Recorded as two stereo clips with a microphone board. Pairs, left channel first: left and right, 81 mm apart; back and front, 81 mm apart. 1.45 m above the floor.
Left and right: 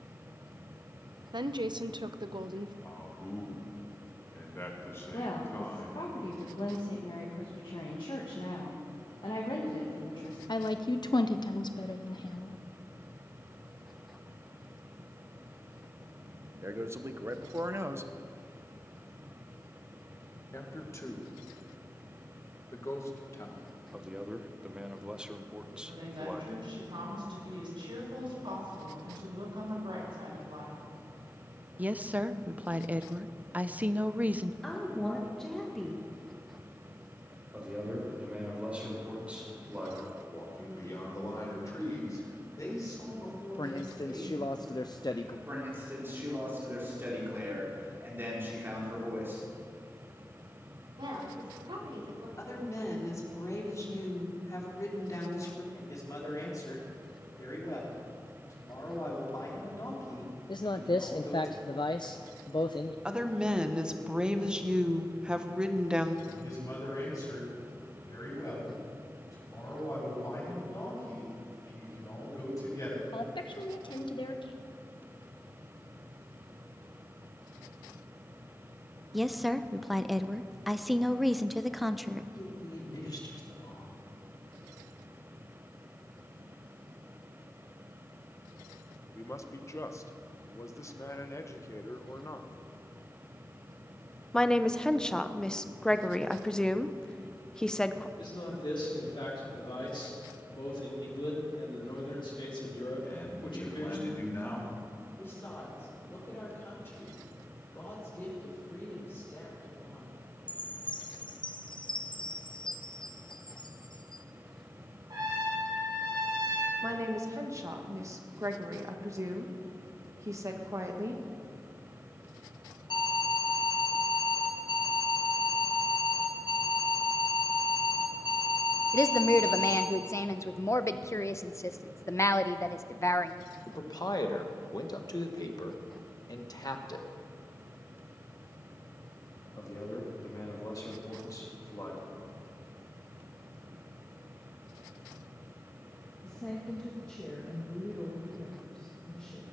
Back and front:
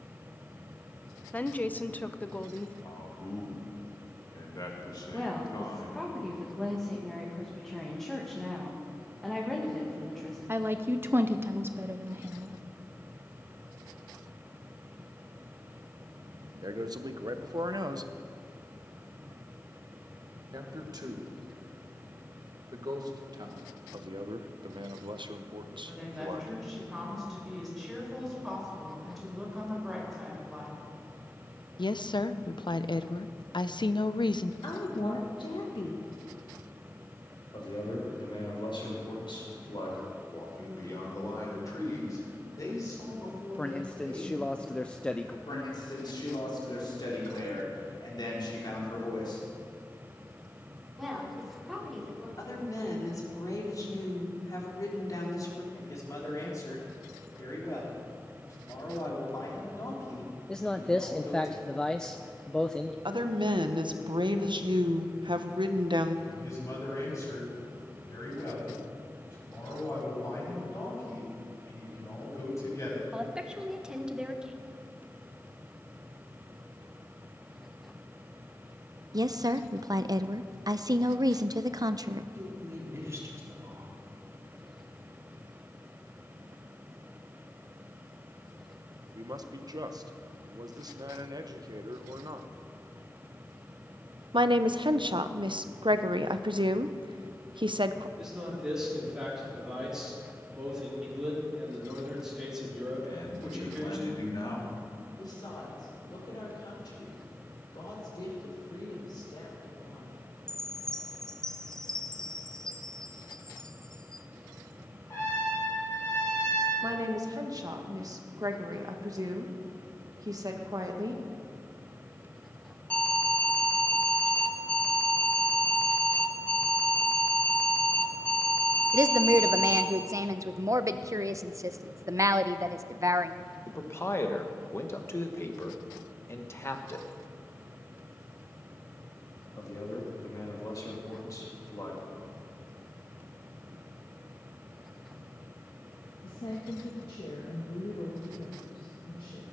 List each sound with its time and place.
1.3 s a woman speaking: 110° right, 0.7 m
2.8 s a man speaking: 150° left, 2.5 m
5.1 s a woman speaking: 95° left, 1.8 m
10.5 s a woman speaking: 60° left, 0.6 m
16.6 s a man speaking: 35° right, 0.8 m
20.5 s a man speaking: 35° left, 1.8 m
23.9 s a man speaking: 10° right, 1.0 m
25.9 s a woman speaking: 90° right, 7 m
31.8 s a woman speaking: 160° right, 0.6 m
34.6 s a woman speaking: 175° left, 1.5 m
37.5 s a man speaking: 165° right, 6 m
40.2 s a man speaking: 135° left, 5 m
43.6 s a man speaking: 105° left, 0.6 m
45.5 s a man speaking: 155° right, 4.5 m
51.0 s a woman speaking: 90° right, 4 m
52.4 s a woman speaking: 140° left, 3.5 m
55.7 s a man speaking: 135° left, 4 m
60.5 s a man speaking: 100° left, 0.5 m
63.0 s a woman speaking: 10° right, 1.2 m
66.2 s a man speaking: 135° left, 7 m
73.1 s a woman speaking: 80° left, 1.5 m
79.1 s a woman speaking: straight ahead, 0.5 m
82.3 s a woman speaking: 55° left, 3.5 m
89.2 s a man speaking: 35° left, 0.9 m
94.3 s a woman speaking: 10° left, 0.7 m
98.2 s a man speaking: 85° left, 4.5 m
103.0 s a man speaking: 150° left, 3.5 m
105.2 s a woman speaking: 150° left, 5.5 m
110.5 s a chime: 100° left, 0.7 m
115.1 s a trumpet: 125° right, 7 m
116.8 s a woman speaking: 40° right, 1.7 m
122.9 s an alarm: 110° left, 2 m
128.9 s a woman speaking: 45° left, 0.7 m
133.7 s a man speaking: 125° left, 1.3 m
139.6 s a man speaking: 135° left, 2 m
146.2 s a woman speaking: 170° left, 1.9 m